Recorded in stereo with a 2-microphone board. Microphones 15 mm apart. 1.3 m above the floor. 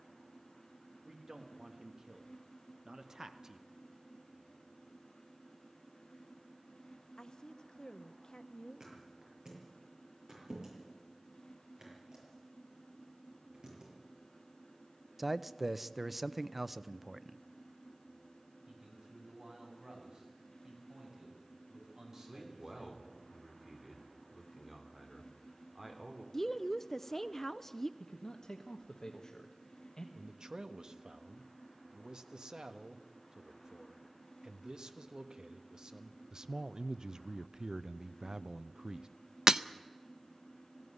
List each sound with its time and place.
1.1 s a man speaking: 45° right (ahead or behind), 2.5 m; by 3.6 s 30° right (ahead or behind), 1.0 m
7.2 s a woman speaking: 65° left (ahead or behind), 0.7 m
8.8 s a thud: 50° right (ahead or behind), 7.5 m
15.2 s a man speaking: 10° right (ahead or behind), 0.7 m
18.7 s a man speaking: 60° right (ahead or behind), 7 m
22.1 s a man speaking: 20° right (ahead or behind), 3 m
26.3 s a woman speaking: 25° left (ahead or behind), 0.6 m
28.0 s a man speaking: 55° left (ahead or behind), 1.4 m
30.1 s a man speaking: 60° right (ahead or behind), 1.3 m
36.3 s a man speaking: 40° right (ahead or behind), 0.6 m
39.5 s breaking glass: 50° right (ahead or behind), 0.6 m